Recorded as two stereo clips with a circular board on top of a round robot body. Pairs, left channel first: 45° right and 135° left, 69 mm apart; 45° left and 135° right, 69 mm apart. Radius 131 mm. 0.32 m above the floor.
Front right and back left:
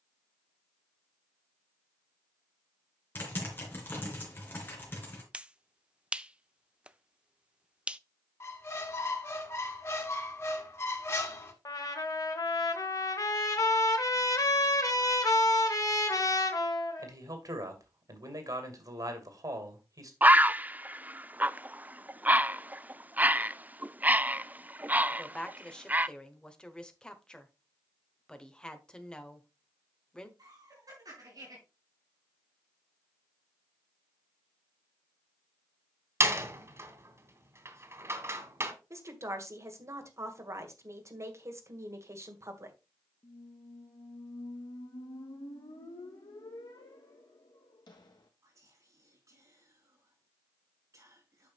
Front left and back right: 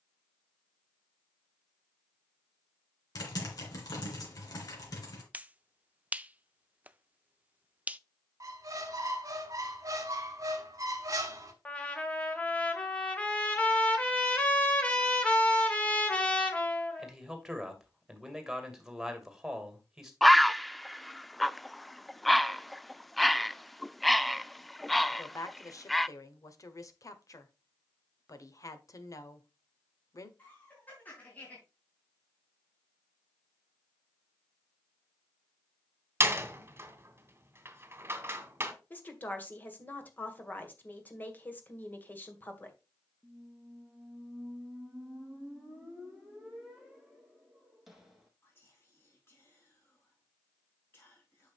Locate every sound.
3.1 s typing on a keyboard: 15° left, 3.5 m
5.3 s a finger snap: 170° right, 0.7 m
8.4 s a squeak: 95° right, 1.2 m
11.7 s a trumpet: 25° right, 1.7 m
17.0 s a man speaking: 145° left, 2.5 m
20.2 s a bird: 135° left, 0.5 m
25.1 s a woman speaking: 30° left, 1.5 m
30.4 s laughter: 110° left, 5 m
36.2 s a door slam: 175° left, 1.6 m
38.9 s a woman speaking: 105° left, 2 m
43.2 s a squeak: 50° right, 1.5 m
48.4 s whispering: 100° left, 5.5 m